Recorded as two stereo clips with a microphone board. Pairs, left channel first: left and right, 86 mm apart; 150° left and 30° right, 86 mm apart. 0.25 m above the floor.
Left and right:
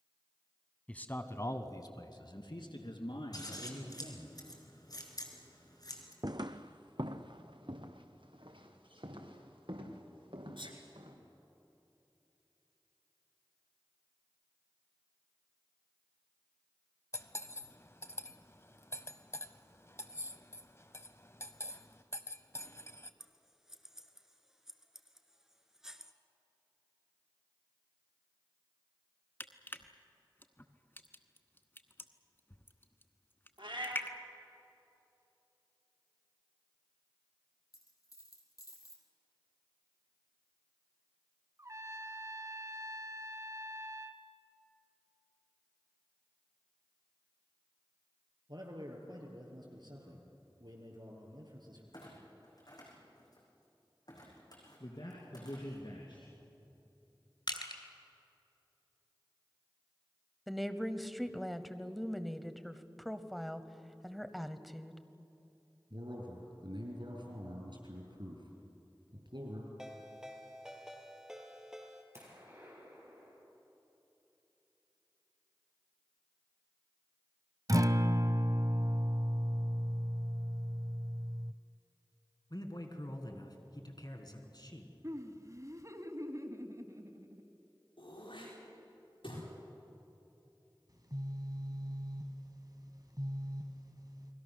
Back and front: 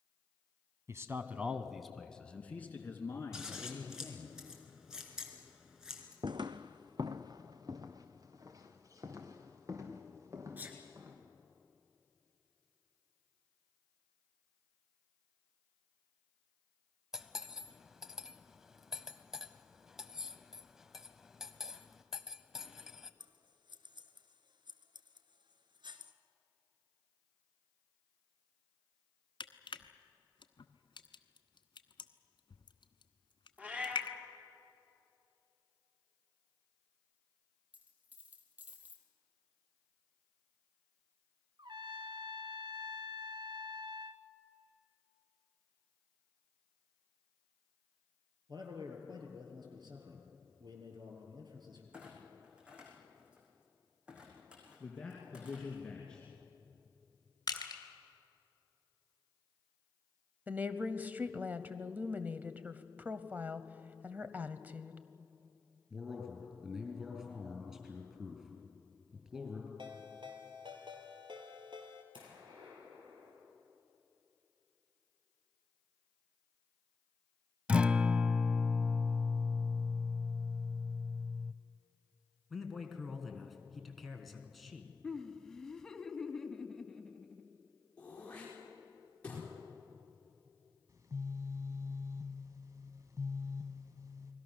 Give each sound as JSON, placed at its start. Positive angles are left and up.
{"t": 0.9, "sound": "a man speaking", "azimuth_deg": 15, "distance_m": 1.5}
{"t": 3.3, "sound": "scissors", "azimuth_deg": 55, "distance_m": 3.5}
{"t": 6.2, "sound": "footsteps", "azimuth_deg": -55, "distance_m": 0.9}
{"t": 10.6, "sound": "a sneeze", "azimuth_deg": -100, "distance_m": 3.5}
{"t": 17.1, "sound": "cutlery clinking", "azimuth_deg": 55, "distance_m": 0.9}
{"t": 23.2, "sound": "scissors", "azimuth_deg": -5, "distance_m": 1.2}
{"t": 29.4, "sound": "crushing", "azimuth_deg": 150, "distance_m": 1.1}
{"t": 33.6, "sound": "a cat meowing", "azimuth_deg": -105, "distance_m": 3.5}
{"t": 37.7, "sound": "a dropped coin", "azimuth_deg": 40, "distance_m": 3.5}
{"t": 41.6, "sound": "a trumpet", "azimuth_deg": -40, "distance_m": 1.2}
{"t": 48.5, "sound": "a man speaking", "azimuth_deg": -60, "distance_m": 5.0}
{"t": 51.9, "sound": "a clunk", "azimuth_deg": 50, "distance_m": 5.5}
{"t": 54.8, "sound": "a man speaking", "azimuth_deg": 70, "distance_m": 3.5}
{"t": 57.5, "sound": "crushing", "azimuth_deg": 110, "distance_m": 2.5}
{"t": 60.5, "sound": "a woman speaking", "azimuth_deg": 0, "distance_m": 1.1}
{"t": 65.9, "sound": "a man speaking", "azimuth_deg": -110, "distance_m": 4.5}
{"t": 69.8, "sound": "a ringtone", "azimuth_deg": -10, "distance_m": 2.5}
{"t": 72.1, "sound": "a gunshot", "azimuth_deg": -35, "distance_m": 6.5}
{"t": 77.7, "sound": "a guitar", "azimuth_deg": -100, "distance_m": 0.7}
{"t": 82.5, "sound": "a man speaking", "azimuth_deg": 60, "distance_m": 3.0}
{"t": 85.0, "sound": "laughter", "azimuth_deg": -130, "distance_m": 1.7}
{"t": 88.0, "sound": "throat clearing", "azimuth_deg": 75, "distance_m": 10.0}
{"t": 90.9, "sound": "a phone buzzing", "azimuth_deg": -70, "distance_m": 1.7}